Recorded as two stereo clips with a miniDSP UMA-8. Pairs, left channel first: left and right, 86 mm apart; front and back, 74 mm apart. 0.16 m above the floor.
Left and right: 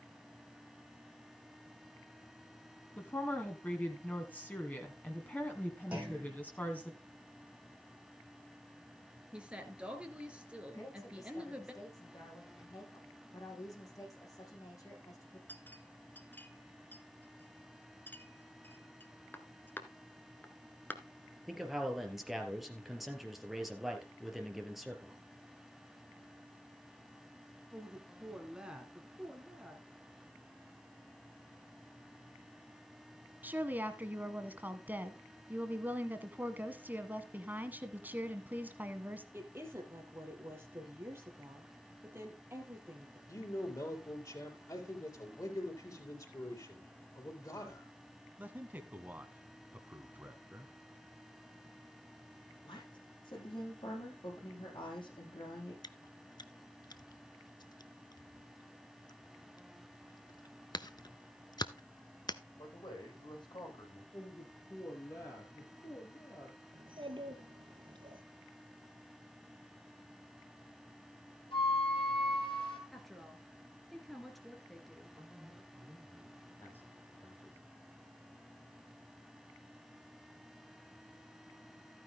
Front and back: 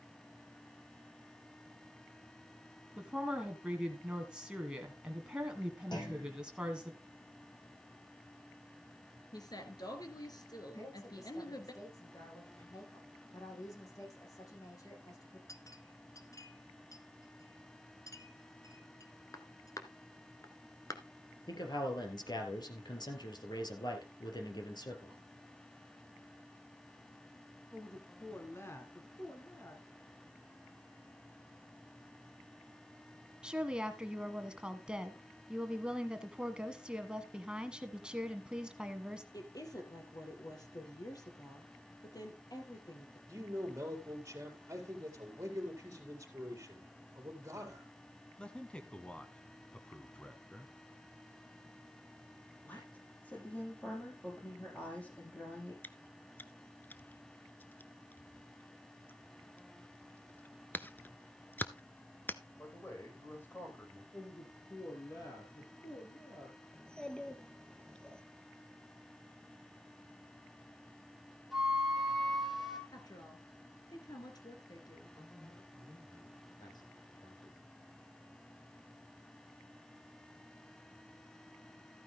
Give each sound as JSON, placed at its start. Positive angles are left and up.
{"t": 3.0, "sound": "a woman speaking", "azimuth_deg": 125, "distance_m": 1.7}
{"t": 5.9, "sound": "a clunk", "azimuth_deg": -15, "distance_m": 6.5}
{"t": 9.3, "sound": "a woman speaking", "azimuth_deg": -15, "distance_m": 2.5}
{"t": 10.7, "sound": "a woman speaking", "azimuth_deg": 40, "distance_m": 7.5}
{"t": 15.5, "sound": "a clink", "azimuth_deg": 25, "distance_m": 1.3}
{"t": 21.5, "sound": "a man speaking", "azimuth_deg": -5, "distance_m": 3.0}
{"t": 27.7, "sound": "a man speaking", "azimuth_deg": -20, "distance_m": 1.6}
{"t": 33.4, "sound": "a woman speaking", "azimuth_deg": -120, "distance_m": 1.3}
{"t": 39.3, "sound": "a woman speaking", "azimuth_deg": -30, "distance_m": 4.0}
{"t": 43.3, "sound": "a man speaking", "azimuth_deg": 130, "distance_m": 4.0}
{"t": 48.4, "sound": "a man speaking", "azimuth_deg": -55, "distance_m": 1.2}
{"t": 52.6, "sound": "a woman speaking", "azimuth_deg": 60, "distance_m": 5.5}
{"t": 55.8, "sound": "chewing", "azimuth_deg": 60, "distance_m": 0.7}
{"t": 62.6, "sound": "a man speaking", "azimuth_deg": 60, "distance_m": 6.5}
{"t": 64.1, "sound": "a man speaking", "azimuth_deg": 40, "distance_m": 3.0}
{"t": 66.7, "sound": "a child speaking", "azimuth_deg": -80, "distance_m": 2.0}
{"t": 71.5, "sound": "a flute", "azimuth_deg": 95, "distance_m": 2.5}
{"t": 72.9, "sound": "a woman speaking", "azimuth_deg": 0, "distance_m": 2.0}
{"t": 75.2, "sound": "a man speaking", "azimuth_deg": 25, "distance_m": 7.0}